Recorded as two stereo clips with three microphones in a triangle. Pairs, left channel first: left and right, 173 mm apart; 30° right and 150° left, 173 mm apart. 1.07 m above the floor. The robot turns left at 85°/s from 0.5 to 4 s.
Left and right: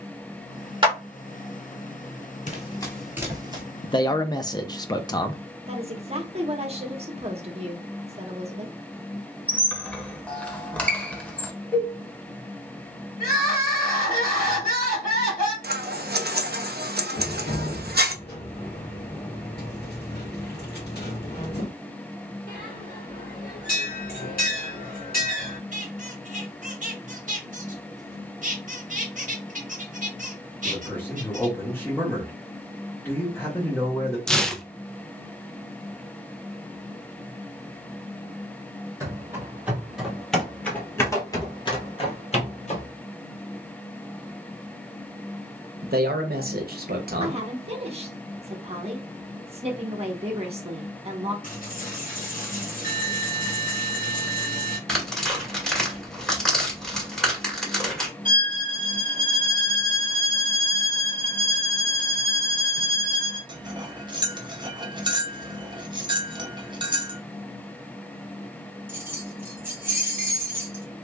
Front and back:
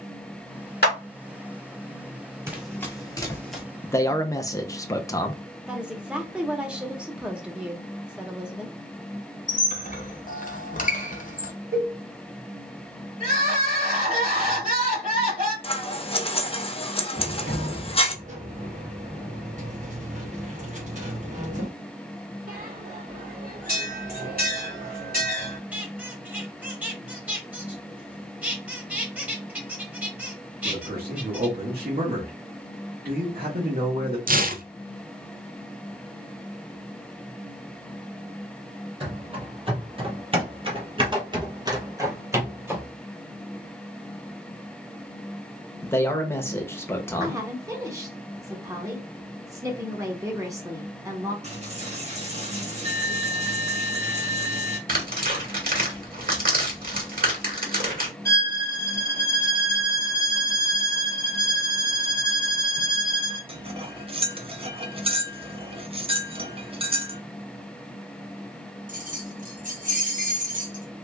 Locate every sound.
0.8 s a clap: 30° right, 1.4 m; by 1.0 s 40° right, 1.4 m
2.5 s running footsteps: 85° left, 1.4 m; by 3.6 s 135° right, 1.2 m
3.8 s a man speaking: 45° left, 0.5 m; by 5.4 s 30° left, 0.5 m
5.7 s a woman speaking: 125° right, 1.0 m
9.5 s a squeak: 5° left, 0.8 m
11.7 s a cowbell: 170° left, 1.8 m
13.2 s crying: 120° left, 2.5 m
15.6 s scissors: 85° right, 0.5 m
17.1 s a cupboard door: 105° left, 1.5 m
22.5 s a bell: 120° left, 2 m
25.7 s a squeak: 130° right, 1.0 m
30.6 s a man speaking: 165° left, 1.5 m
34.3 s tearing paper: 175° left, 0.5 m
39.0 s running footsteps: 160° right, 1.6 m; by 42.9 s 75° left, 1.4 m
45.8 s a man speaking: 105° right, 0.8 m
47.2 s a woman speaking: 140° right, 0.9 m
51.4 s a dropped coin: 110° left, 1.3 m
54.9 s tearing paper: 175° left, 1.8 m
58.2 s a violin: 130° left, 1.9 m
63.5 s cutlery clinking: 150° right, 0.6 m
68.9 s keys jangling: 165° right, 1.1 m